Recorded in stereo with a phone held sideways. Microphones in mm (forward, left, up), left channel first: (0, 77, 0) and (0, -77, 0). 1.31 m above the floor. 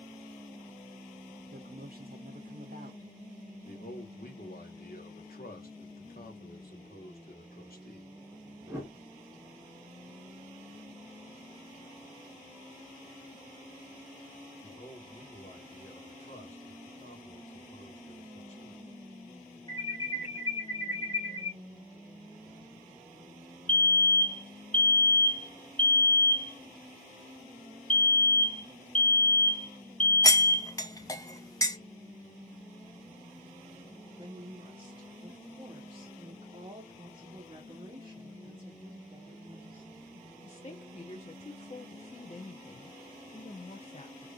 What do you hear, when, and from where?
1.5 s a man speaking: 75° right (ahead or behind), 0.7 m
3.6 s a man speaking: 75° left (ahead or behind), 1.4 m
8.7 s a whoosh: 15° right (ahead or behind), 2 m
14.6 s a man speaking: 45° left (ahead or behind), 1.7 m
19.7 s an alarm: 30° left (ahead or behind), 1.5 m
23.7 s a fire alarm: 10° left (ahead or behind), 0.9 m
30.2 s cutlery clinking: 25° left (ahead or behind), 0.6 m
34.2 s a woman speaking: 35° right (ahead or behind), 1.2 m
40.4 s a woman speaking: 45° left (ahead or behind), 0.6 m